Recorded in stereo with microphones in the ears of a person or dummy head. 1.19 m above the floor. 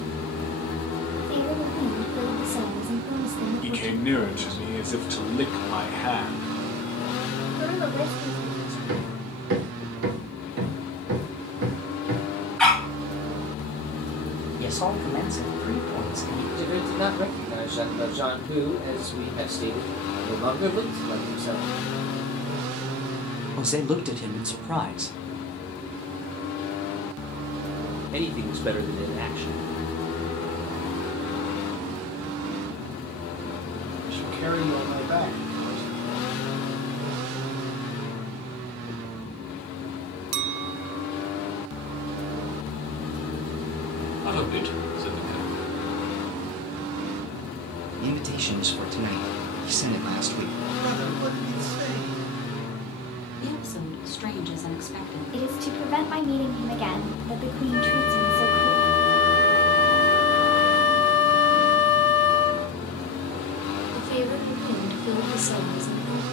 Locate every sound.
1.1 s a woman speaking: 35° left (ahead or behind), 1.2 m; by 4.6 s 85° right, 1.1 m
3.6 s a man speaking: 10° left (ahead or behind), 1.0 m
7.6 s a woman speaking: 10° left (ahead or behind), 0.7 m
8.9 s hammering: 55° right (ahead or behind), 0.5 m
12.6 s a dog barking: 5° left (ahead or behind), 0.7 m
14.6 s a man speaking: 15° left (ahead or behind), 1.5 m
16.6 s a man speaking: 20° right (ahead or behind), 0.7 m
23.6 s a man speaking: 5° right (ahead or behind), 0.6 m
28.1 s a man speaking: 10° right (ahead or behind), 0.5 m
34.0 s a man speaking: 65° right (ahead or behind), 1.2 m
40.3 s a clink: 75° right (ahead or behind), 0.8 m
44.2 s a man speaking: 75° left (ahead or behind), 1.7 m
48.0 s a man speaking: 70° right (ahead or behind), 0.5 m
50.8 s a man speaking: 60° right (ahead or behind), 0.9 m
53.4 s a woman speaking: 50° left (ahead or behind), 1.1 m
55.3 s a woman speaking: centre (ahead or behind), 0.9 m
57.7 s a flute: 55° left (ahead or behind), 1.7 m
63.9 s a woman speaking: 65° left (ahead or behind), 1.3 m